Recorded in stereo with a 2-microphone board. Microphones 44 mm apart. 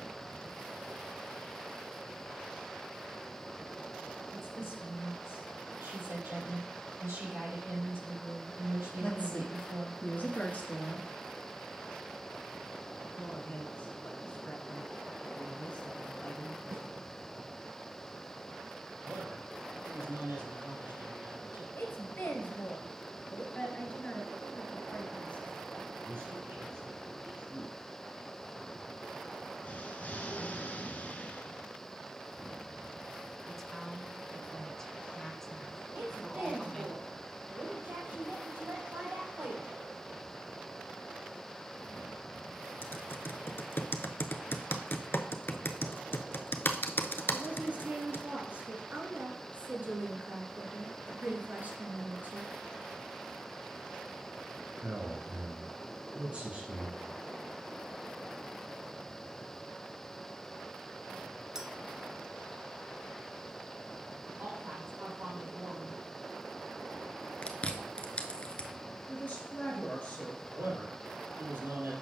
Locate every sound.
4.3 s a woman speaking: 75° right (ahead or behind), 5.5 m
9.0 s a woman speaking: 40° left (ahead or behind), 1.9 m
13.0 s a man speaking: 30° left (ahead or behind), 1.5 m
16.7 s a snare drum: 70° right (ahead or behind), 3.5 m
19.0 s a man speaking: 70° right (ahead or behind), 3 m
21.8 s a woman speaking: 60° left (ahead or behind), 1.9 m
23.5 s a woman speaking: 35° left (ahead or behind), 2 m
26.1 s a man speaking: 65° right (ahead or behind), 4 m
29.6 s an explosion: 40° left (ahead or behind), 1.1 m
33.5 s a woman speaking: 10° left (ahead or behind), 1.1 m
35.9 s a woman speaking: 65° right (ahead or behind), 4.5 m
42.8 s typing on a keyboard: 60° left (ahead or behind), 0.7 m
47.3 s a woman speaking: 40° right (ahead or behind), 2.5 m
48.9 s a woman speaking: 45° right (ahead or behind), 2 m
54.8 s a man speaking: 35° right (ahead or behind), 1.5 m
61.5 s a clink: 20° right (ahead or behind), 0.6 m
64.4 s a woman speaking: 55° right (ahead or behind), 5 m
67.4 s chewing: 30° left (ahead or behind), 0.8 m
69.1 s a woman speaking: 30° left (ahead or behind), 2.5 m
70.5 s a man speaking: 70° right (ahead or behind), 3.5 m